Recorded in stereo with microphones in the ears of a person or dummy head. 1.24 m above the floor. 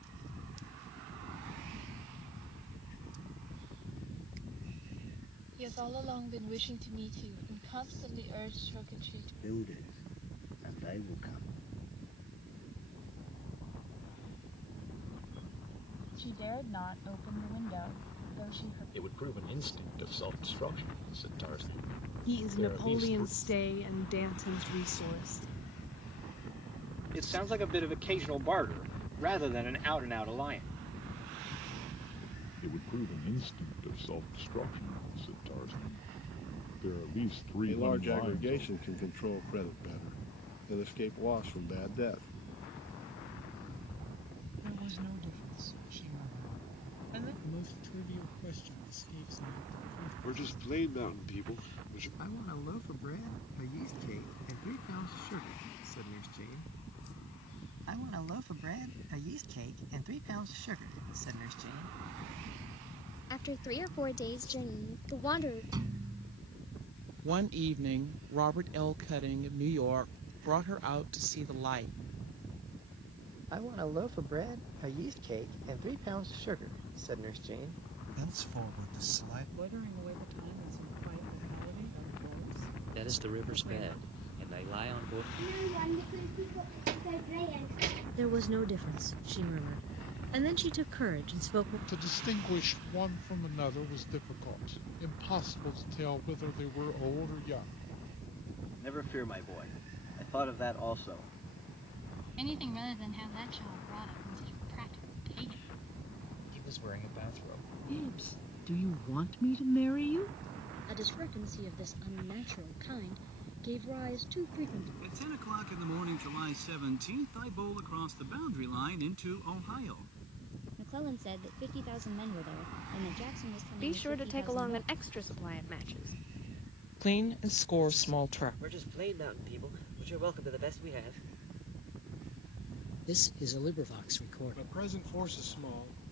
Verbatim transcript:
He has all along been wishing to meet you and constantly urged Shokatri to build it, and I will come. She dared not open the window, though she heard. It would prove an instinct of self-destruction, said Tarzan. He is Napoleon's stay and Danton's resource. It sounds like a bit of occasional barter, rather than an out-and-out alliance. It would prove an instinct of self-destruction, said Tarzan. There are at least three. A large aggregation can control credit better and escape loss from bad debt. There was no difference, she murmured. And that most trivial question escapes me at the present. We're just plain mountain people. Which... I want a loaf of bread, a yeast cake, and three pounds of sugar, said Nurse Jane. I want a loaf of bread, a yeast cake, and three pounds of sugar, said Nurse Jane. After three or four days' journeying, the wanderer... One evening, Robert L. Cutting of New York brought her out to see the light. I want a loaf of bread, a yeast cake, and three pounds of sugar, said Nurse Jane. Thenceforward the slight... Loitering away the time in some quiet locality outdoors. That is the river's bed, and they lie on board... No one could pick up the bread. There was no difference, she murmured. And then she took courage and spoke... To distinguish one from another was difficult. Impossible to tell whether they were old or young. Never fear, my boy. I thought of that also. Anything rather than have that child brought up in such a practical pagan. He was wearing a bathrobe. Bibbs, do you want me to marry you? A discrepancy of this unnatural kind gave rise to frequent... At ten o'clock in the morning, July seventeenth, I bowl across the boundary line into Ohio. McClellan said that fifty thousand men were there, and that Jackson was coming... Be sure to take along an extra supply of matches. Clean and score small trout. We're just plain mountain people, but you're welcome to the best we have. This is a LibriVox recording. My present force is small,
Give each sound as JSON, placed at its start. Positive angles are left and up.
{"t": 5.6, "sound": "a woman speaking", "side_deg": -40}
{"t": 9.4, "sound": "a man speaking", "side_deg": 40}
{"t": 16.2, "sound": "a woman speaking", "side_deg": 25}
{"t": 18.9, "sound": "a man speaking", "side_deg": 30}
{"t": 22.3, "sound": "a woman speaking", "side_deg": 65}
{"t": 27.1, "sound": "a man speaking", "side_deg": -10}
{"t": 32.6, "sound": "a man speaking", "side_deg": 35}
{"t": 37.7, "sound": "a man speaking", "side_deg": 45}
{"t": 44.6, "sound": "a woman speaking", "side_deg": -50}
{"t": 47.4, "sound": "a man speaking", "side_deg": 50}
{"t": 50.2, "sound": "a man speaking", "side_deg": 40}
{"t": 52.2, "sound": "a man speaking", "side_deg": 55}
{"t": 57.9, "sound": "a man speaking", "side_deg": -70}
{"t": 63.3, "sound": "a woman speaking", "side_deg": 20}
{"t": 65.7, "sound": "a thud", "side_deg": -20}
{"t": 67.2, "sound": "a woman speaking", "side_deg": -65}
{"t": 73.5, "sound": "a man speaking", "side_deg": -25}
{"t": 78.2, "sound": "a man speaking", "side_deg": -80}
{"t": 79.5, "sound": "a woman speaking", "side_deg": -90}
{"t": 83.0, "sound": "a man speaking", "side_deg": -35}
{"t": 85.3, "sound": "a child speaking", "side_deg": -45}
{"t": 88.2, "sound": "a woman speaking", "side_deg": -60}
{"t": 91.9, "sound": "a man speaking", "side_deg": 55}
{"t": 98.8, "sound": "a man speaking", "side_deg": 10}
{"t": 102.4, "sound": "a woman speaking", "side_deg": -5}
{"t": 106.5, "sound": "a man speaking", "side_deg": 45}
{"t": 107.9, "sound": "a woman speaking", "side_deg": 10}
{"t": 110.9, "sound": "a woman speaking", "side_deg": -20}
{"t": 115.0, "sound": "a man speaking", "side_deg": -85}
{"t": 120.8, "sound": "a woman speaking", "side_deg": -35}
{"t": 123.8, "sound": "a woman speaking", "side_deg": 10}
{"t": 127.0, "sound": "a woman speaking", "side_deg": 35}
{"t": 128.6, "sound": "a man speaking", "side_deg": -50}
{"t": 133.1, "sound": "a man speaking", "side_deg": 50}
{"t": 134.6, "sound": "a man speaking", "side_deg": 65}